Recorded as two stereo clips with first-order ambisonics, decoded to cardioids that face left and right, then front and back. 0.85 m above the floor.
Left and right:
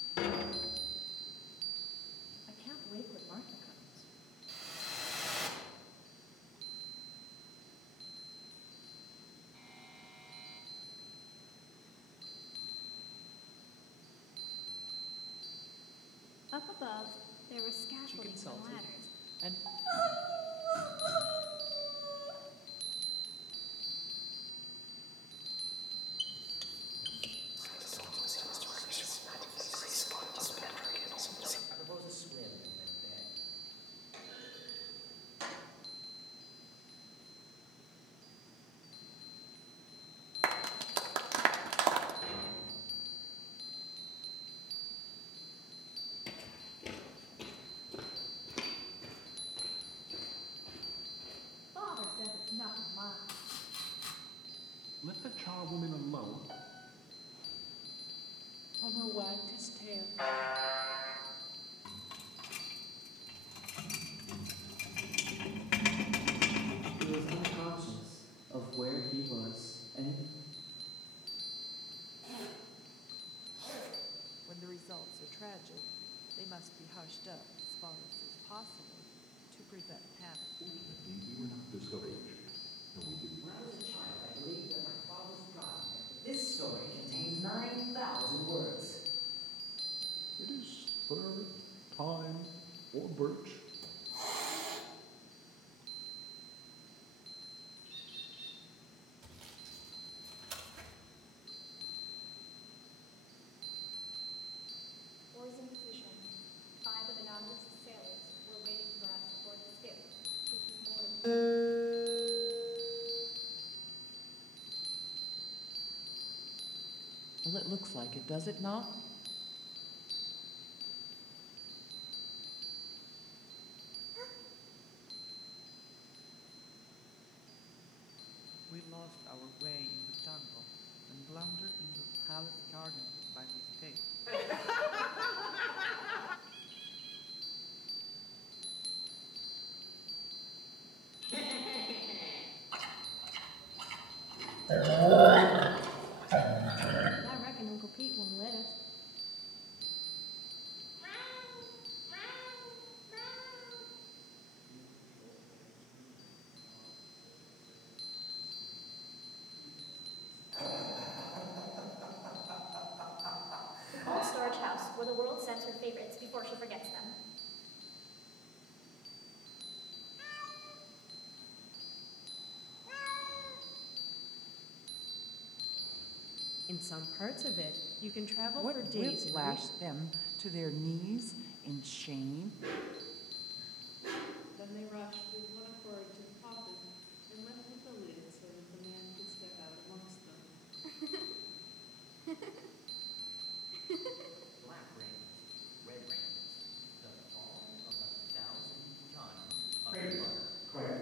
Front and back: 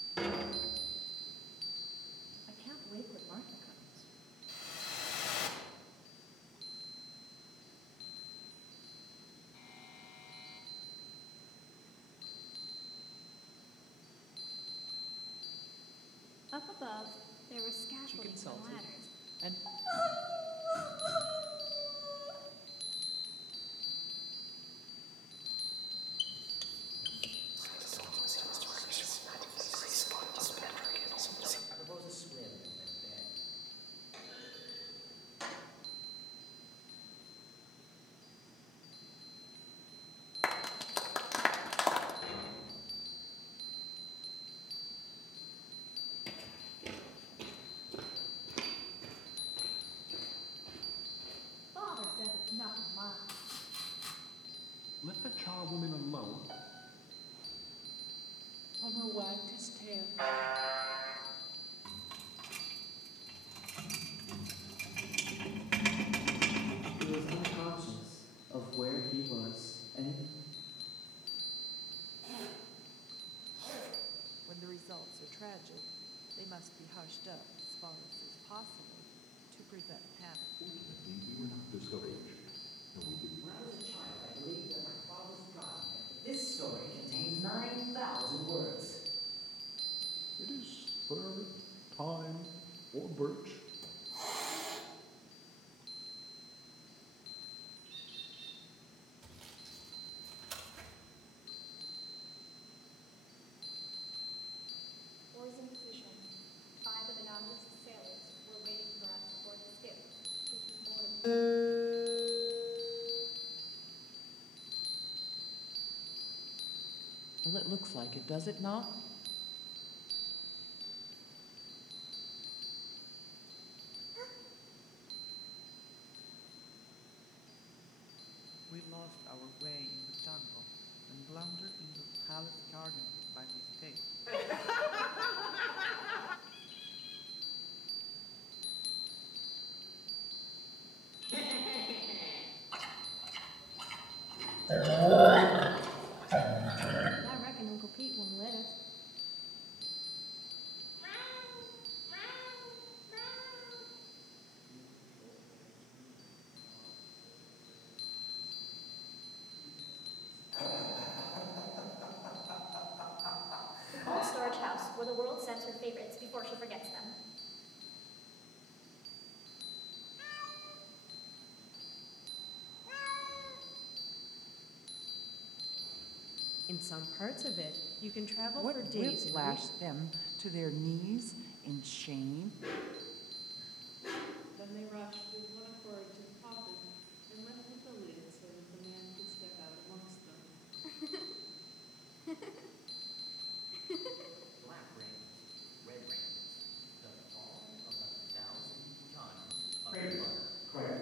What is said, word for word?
I can't wait when Martha comes. Up above, there were scaffoldings and ladders. And nothing mine. Let the charwoman alone. Homer wagged his tail. He was unconscious of where he was, and when the results are tragic, they must be hushed up as far as is possible to prevent panic. Fortunately, we were not discouraged. No, we didn't. When I was a child, I believed that my father's God. This story contains nine thousand words. It is fir, pine, or birch. Oars in position. Five of the Nautilus' sailors were waiting for us aboard the skiff, which was moored. Well, it looks like it, does it not? We lost our way in the jungle and blundered into the palace garden by mistake. Storage house, where the world sends her favorites before she forgets them. In some parts of it, you can travel what for days and lash them to their knees in shame. Then they rushed with one accord to the coffin and lifted the lid so that the man could step out amongst them. Black rains, red rains, the fall of a thousand tons of butter.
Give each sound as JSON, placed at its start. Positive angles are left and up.
{"t": 0.2, "sound": "dishes clattering", "azimuth_deg": 95, "distance_m": 1.5}
{"t": 2.5, "sound": "a woman speaking", "azimuth_deg": 150, "distance_m": 1.7}
{"t": 4.5, "sound": "a whoosh", "azimuth_deg": -5, "distance_m": 1.8}
{"t": 9.5, "sound": "a buzzer", "azimuth_deg": -25, "distance_m": 2.5}
{"t": 16.5, "sound": "a woman speaking", "azimuth_deg": 95, "distance_m": 1.0}
{"t": 18.1, "sound": "a woman speaking", "azimuth_deg": -170, "distance_m": 0.8}
{"t": 19.7, "sound": "crying", "azimuth_deg": -85, "distance_m": 1.3}
{"t": 26.2, "sound": "a squeak", "azimuth_deg": -5, "distance_m": 1.2}
{"t": 27.6, "sound": "whispering", "azimuth_deg": 175, "distance_m": 0.9}
{"t": 31.7, "sound": "a man speaking", "azimuth_deg": -90, "distance_m": 2.5}
{"t": 34.1, "sound": "a clunk", "azimuth_deg": -95, "distance_m": 7.0}
{"t": 40.4, "sound": "a clap", "azimuth_deg": -75, "distance_m": 1.0}
{"t": 42.2, "sound": "dishes clattering", "azimuth_deg": 0, "distance_m": 3.0}
{"t": 46.3, "sound": "footsteps", "azimuth_deg": 90, "distance_m": 0.9}
{"t": 51.8, "sound": "a woman speaking", "azimuth_deg": -130, "distance_m": 1.1}
{"t": 53.3, "sound": "chopping", "azimuth_deg": 65, "distance_m": 1.1}
{"t": 55.0, "sound": "a man speaking", "azimuth_deg": -60, "distance_m": 0.9}
{"t": 56.5, "sound": "a piano", "azimuth_deg": -135, "distance_m": 1.4}
{"t": 58.8, "sound": "a woman speaking", "azimuth_deg": 135, "distance_m": 1.5}
{"t": 60.2, "sound": "a buzzer", "azimuth_deg": 180, "distance_m": 7.0}
{"t": 61.9, "sound": "a rattle", "azimuth_deg": 125, "distance_m": 1.5}
{"t": 67.0, "sound": "a man speaking", "azimuth_deg": -35, "distance_m": 1.9}
{"t": 72.2, "sound": "a zipper", "azimuth_deg": -150, "distance_m": 3.0}
{"t": 74.5, "sound": "a woman speaking", "azimuth_deg": 175, "distance_m": 0.5}
{"t": 80.6, "sound": "a man speaking", "azimuth_deg": -5, "distance_m": 1.7}
{"t": 83.4, "sound": "a man speaking", "azimuth_deg": -140, "distance_m": 3.5}
{"t": 86.2, "sound": "a man speaking", "azimuth_deg": -135, "distance_m": 6.0}
{"t": 90.4, "sound": "a man speaking", "azimuth_deg": -100, "distance_m": 0.7}
{"t": 93.8, "sound": "a hiss", "azimuth_deg": -110, "distance_m": 1.5}
{"t": 97.8, "sound": "a bird", "azimuth_deg": -135, "distance_m": 4.5}
{"t": 99.2, "sound": "sawing", "azimuth_deg": -125, "distance_m": 2.0}
{"t": 105.3, "sound": "a woman speaking", "azimuth_deg": -155, "distance_m": 2.5}
{"t": 111.2, "sound": "a guitar", "azimuth_deg": -35, "distance_m": 3.0}
{"t": 117.5, "sound": "a woman speaking", "azimuth_deg": 20, "distance_m": 0.6}
{"t": 124.2, "sound": "a gasp", "azimuth_deg": -155, "distance_m": 1.3}
{"t": 128.7, "sound": "a man speaking", "azimuth_deg": 25, "distance_m": 0.6}
{"t": 134.3, "sound": "laughter", "azimuth_deg": 40, "distance_m": 0.5}
{"t": 136.5, "sound": "a bird", "azimuth_deg": -75, "distance_m": 2.5}
{"t": 141.2, "sound": "laughter", "azimuth_deg": 25, "distance_m": 2.5}
{"t": 142.7, "sound": "chewing", "azimuth_deg": -105, "distance_m": 1.6}
{"t": 147.2, "sound": "a woman speaking", "azimuth_deg": 155, "distance_m": 1.0}
{"t": 151.0, "sound": "a cat meowing", "azimuth_deg": 15, "distance_m": 3.5}
{"t": 154.7, "sound": "a man speaking", "azimuth_deg": -125, "distance_m": 7.0}
{"t": 160.5, "sound": "laughter", "azimuth_deg": -35, "distance_m": 5.5}
{"t": 163.9, "sound": "a woman speaking", "azimuth_deg": -105, "distance_m": 2.5}
{"t": 170.2, "sound": "a cat meowing", "azimuth_deg": 25, "distance_m": 1.0}
{"t": 176.7, "sound": "a woman speaking", "azimuth_deg": 35, "distance_m": 0.8}
{"t": 178.6, "sound": "a woman speaking", "azimuth_deg": -155, "distance_m": 0.6}
{"t": 182.6, "sound": "a dog barking", "azimuth_deg": -75, "distance_m": 6.0}
{"t": 184.5, "sound": "a woman speaking", "azimuth_deg": 140, "distance_m": 3.0}
{"t": 190.8, "sound": "a giggle", "azimuth_deg": -80, "distance_m": 0.8}
{"t": 194.6, "sound": "a man speaking", "azimuth_deg": -145, "distance_m": 3.5}
{"t": 199.9, "sound": "a man speaking", "azimuth_deg": -10, "distance_m": 6.5}